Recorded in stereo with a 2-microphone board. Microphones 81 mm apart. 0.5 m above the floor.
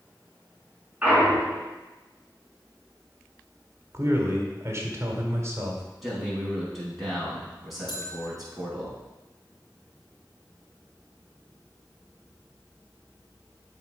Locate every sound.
1.0 s a clunk: 15° right (ahead or behind), 4 m
3.9 s a man speaking: 35° right (ahead or behind), 1.8 m
6.0 s a man speaking: centre (ahead or behind), 4 m
7.9 s a bell: 60° left (ahead or behind), 2 m